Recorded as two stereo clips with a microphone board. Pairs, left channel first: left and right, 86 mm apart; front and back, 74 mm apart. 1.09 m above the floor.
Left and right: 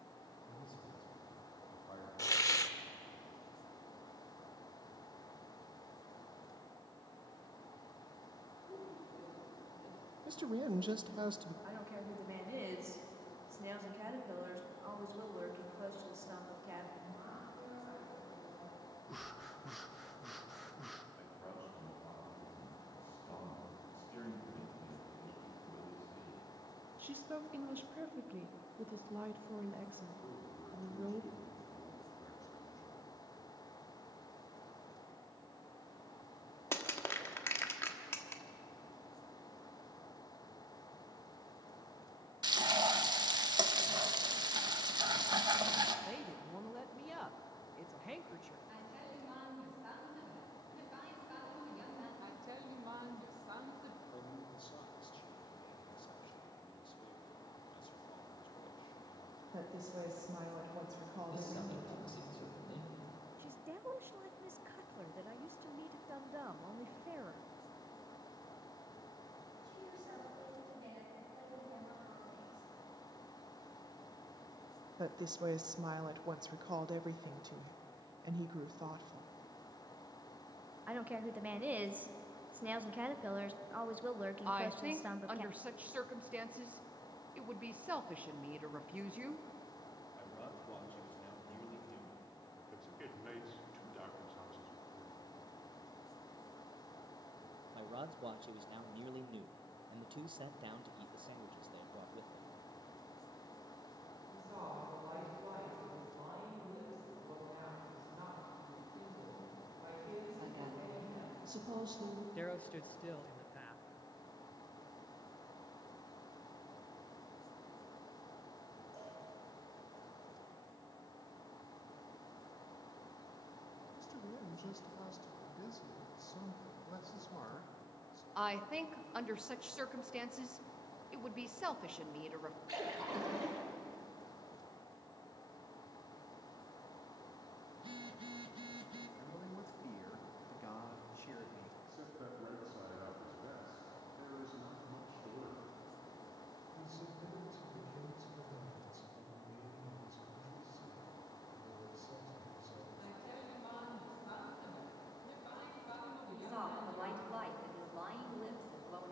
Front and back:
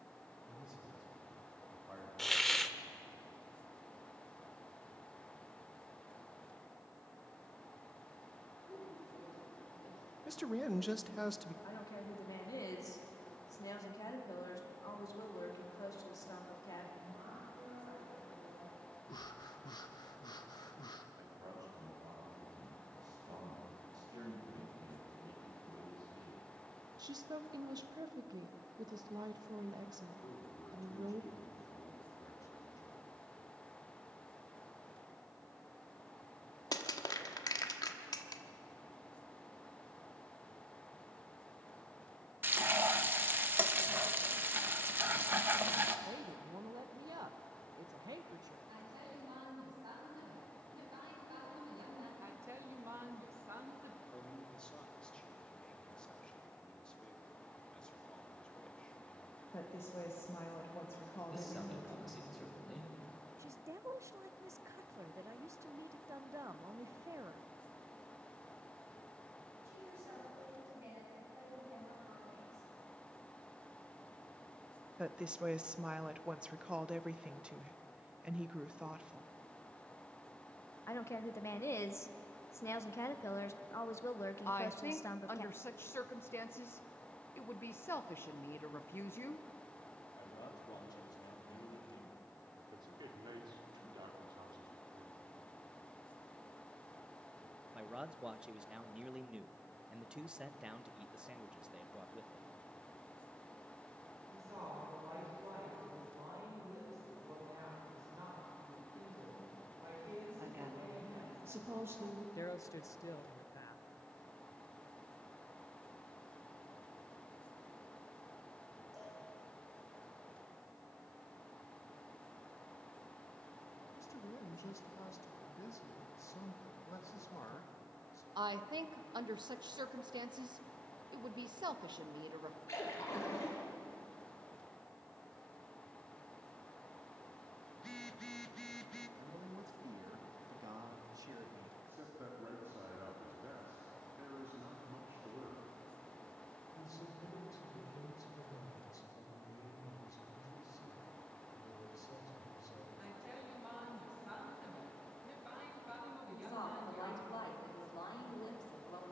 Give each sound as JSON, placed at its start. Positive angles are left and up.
{"t": 0.5, "sound": "a man speaking", "azimuth_deg": 100, "distance_m": 5.0}
{"t": 2.2, "sound": "a hiss", "azimuth_deg": 85, "distance_m": 0.9}
{"t": 8.6, "sound": "a woman speaking", "azimuth_deg": 165, "distance_m": 9.0}
{"t": 10.3, "sound": "a man speaking", "azimuth_deg": -90, "distance_m": 0.8}
{"t": 11.6, "sound": "a woman speaking", "azimuth_deg": -35, "distance_m": 2.5}
{"t": 17.0, "sound": "a woman speaking", "azimuth_deg": -145, "distance_m": 5.0}
{"t": 19.1, "sound": "breathing", "azimuth_deg": 0, "distance_m": 1.2}
{"t": 21.2, "sound": "a man speaking", "azimuth_deg": 155, "distance_m": 6.0}
{"t": 27.0, "sound": "a woman speaking", "azimuth_deg": -155, "distance_m": 1.1}
{"t": 30.2, "sound": "a man speaking", "azimuth_deg": 40, "distance_m": 3.5}
{"t": 36.7, "sound": "crushing", "azimuth_deg": 30, "distance_m": 1.2}
{"t": 42.4, "sound": "frying", "azimuth_deg": -120, "distance_m": 1.0}
{"t": 46.0, "sound": "a woman speaking", "azimuth_deg": 180, "distance_m": 0.8}
{"t": 48.7, "sound": "a woman speaking", "azimuth_deg": -165, "distance_m": 7.0}
{"t": 52.2, "sound": "a woman speaking", "azimuth_deg": -125, "distance_m": 1.8}
{"t": 54.1, "sound": "a man speaking", "azimuth_deg": 80, "distance_m": 2.0}
{"t": 59.5, "sound": "a woman speaking", "azimuth_deg": -50, "distance_m": 1.5}
{"t": 61.3, "sound": "a man speaking", "azimuth_deg": 90, "distance_m": 5.0}
{"t": 63.4, "sound": "a woman speaking", "azimuth_deg": -145, "distance_m": 0.7}
{"t": 69.6, "sound": "a woman speaking", "azimuth_deg": -125, "distance_m": 7.5}
{"t": 75.0, "sound": "a woman speaking", "azimuth_deg": -105, "distance_m": 0.7}
{"t": 80.9, "sound": "a woman speaking", "azimuth_deg": -30, "distance_m": 0.9}
{"t": 84.5, "sound": "a woman speaking", "azimuth_deg": -30, "distance_m": 0.7}
{"t": 90.2, "sound": "a man speaking", "azimuth_deg": 20, "distance_m": 3.0}
{"t": 92.6, "sound": "a man speaking", "azimuth_deg": -175, "distance_m": 2.5}
{"t": 97.7, "sound": "a man speaking", "azimuth_deg": -100, "distance_m": 0.6}
{"t": 104.3, "sound": "a woman speaking", "azimuth_deg": -135, "distance_m": 5.0}
{"t": 110.4, "sound": "a woman speaking", "azimuth_deg": -125, "distance_m": 1.5}
{"t": 112.3, "sound": "a man speaking", "azimuth_deg": 20, "distance_m": 0.8}
{"t": 118.9, "sound": "a cowbell", "azimuth_deg": -145, "distance_m": 9.5}
{"t": 124.0, "sound": "a man speaking", "azimuth_deg": 45, "distance_m": 1.4}
{"t": 128.3, "sound": "a woman speaking", "azimuth_deg": -170, "distance_m": 0.8}
{"t": 132.7, "sound": "a splash", "azimuth_deg": -50, "distance_m": 5.5}
{"t": 137.8, "sound": "a phone buzzing", "azimuth_deg": -80, "distance_m": 0.8}
{"t": 139.2, "sound": "a man speaking", "azimuth_deg": 150, "distance_m": 1.5}
{"t": 141.7, "sound": "a man speaking", "azimuth_deg": -120, "distance_m": 2.0}
{"t": 146.8, "sound": "a man speaking", "azimuth_deg": -40, "distance_m": 3.5}
{"t": 153.0, "sound": "a woman speaking", "azimuth_deg": 100, "distance_m": 7.0}
{"t": 156.3, "sound": "a woman speaking", "azimuth_deg": -15, "distance_m": 3.5}